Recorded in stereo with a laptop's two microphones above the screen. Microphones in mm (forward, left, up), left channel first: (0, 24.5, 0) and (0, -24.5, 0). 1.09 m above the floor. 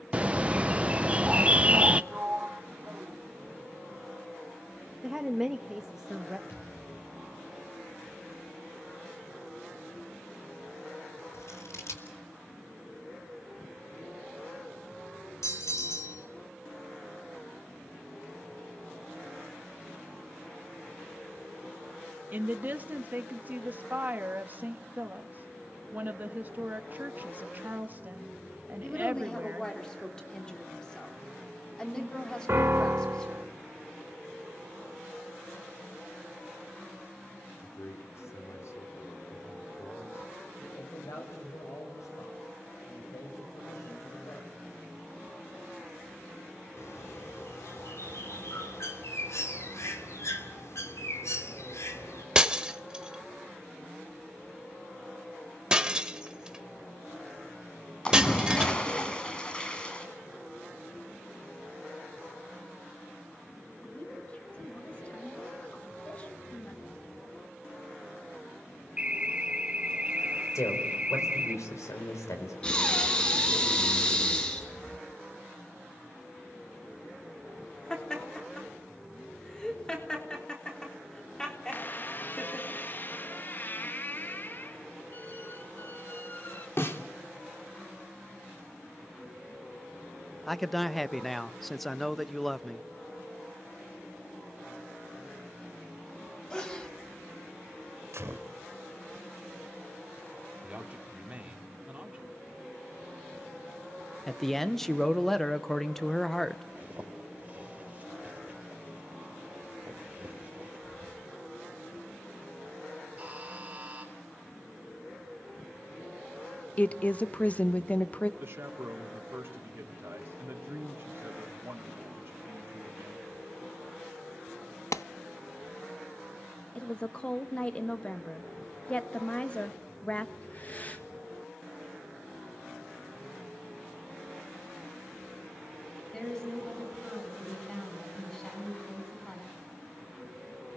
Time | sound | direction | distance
0.1 | a bird | 25° right (ahead or behind) | 0.5 m
2.1 | a sliding door | 40° right (ahead or behind) | 0.9 m
5.0 | a woman speaking | 10° right (ahead or behind) | 1.0 m
6.5 | a thud | 55° left (ahead or behind) | 10 m
11.3 | scissors | 65° left (ahead or behind) | 3.5 m
15.4 | a bell | 80° left | 2 m
22.3 | a woman speaking | 35° right (ahead or behind) | 1.8 m
28.8 | a woman speaking | 15° left (ahead or behind) | 2.5 m
32.5 | a piano | 55° right (ahead or behind) | 1.4 m
37.6 | a man speaking | 70° left (ahead or behind) | 3 m
40.6 | a man speaking | 80° left | 5 m
46.8 | a bird | 70° left (ahead or behind) | 2.5 m
52.4 | breaking glass | 15° right (ahead or behind) | 1.3 m
58.0 | a splash | 20° left (ahead or behind) | 2 m
63.8 | a woman speaking | 35° left (ahead or behind) | 8 m
69.0 | an alarm | 25° right (ahead or behind) | 2.5 m
70.5 | a man speaking | 85° left | 5 m
72.6 | breathing | 20° left (ahead or behind) | 3.5 m
77.9 | laughter | 15° left (ahead or behind) | 3.5 m
81.7 | a squeak | 40° left (ahead or behind) | 0.6 m
86.8 | a snare drum | 50° left (ahead or behind) | 3 m
90.5 | a man speaking | centre (ahead or behind) | 0.7 m
96.5 | a sneeze | 20° left (ahead or behind) | 5.5 m
98.1 | a gunshot | 60° right (ahead or behind) | 1.5 m
100.6 | a man speaking | 25° right (ahead or behind) | 3 m
104.3 | a man speaking | 5° left (ahead or behind) | 0.9 m
106.8 | a zipper | 30° right (ahead or behind) | 4.5 m
113.2 | a buzzer | 25° right (ahead or behind) | 2.5 m
116.8 | a woman speaking | 30° left (ahead or behind) | 1.1 m
118.4 | a man speaking | 50° right (ahead or behind) | 3.5 m
124.9 | a clap | 85° left | 0.6 m
126.8 | a woman speaking | 25° left (ahead or behind) | 1.2 m
130.4 | breathing | 35° left (ahead or behind) | 1.6 m
136.1 | a woman speaking | 15° left (ahead or behind) | 7.5 m